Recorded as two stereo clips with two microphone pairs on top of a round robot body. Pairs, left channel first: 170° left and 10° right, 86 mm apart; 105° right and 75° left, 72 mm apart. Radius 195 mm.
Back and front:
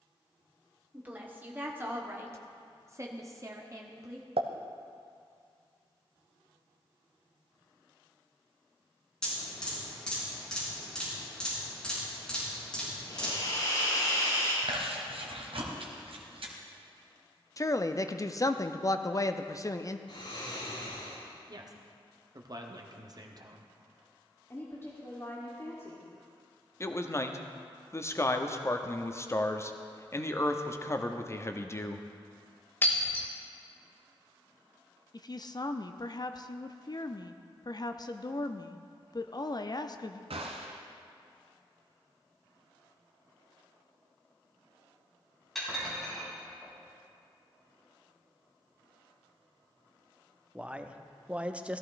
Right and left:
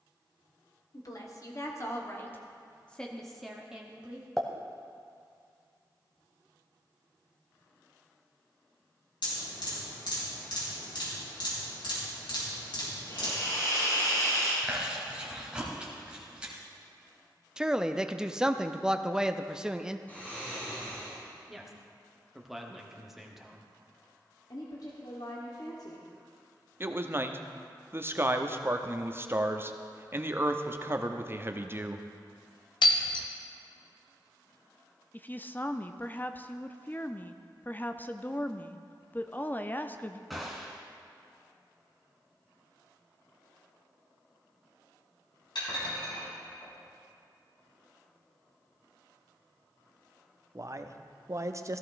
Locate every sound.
0.9 s a woman speaking: 75° right, 2 m; by 4.3 s 20° left, 1.7 m
4.4 s a pop: 20° right, 0.6 m
9.2 s dripping: 110° right, 5 m
13.1 s a hiss: 145° right, 5.5 m
14.6 s chewing: straight ahead, 1.8 m
17.6 s a man speaking: 140° left, 0.8 m
20.1 s snoring: 175° right, 5.5 m
21.5 s a woman speaking: 10° right, 1.6 m
24.5 s a woman speaking: 130° right, 1.9 m
26.8 s a man speaking: 115° left, 1.1 m
32.8 s breaking glass: 120° right, 0.7 m
35.1 s a woman speaking: 165° right, 0.9 m
40.3 s a gunshot: 15° right, 0.9 m
45.5 s dishes clattering: 100° right, 4.5 m
50.5 s a man speaking: 55° left, 1.0 m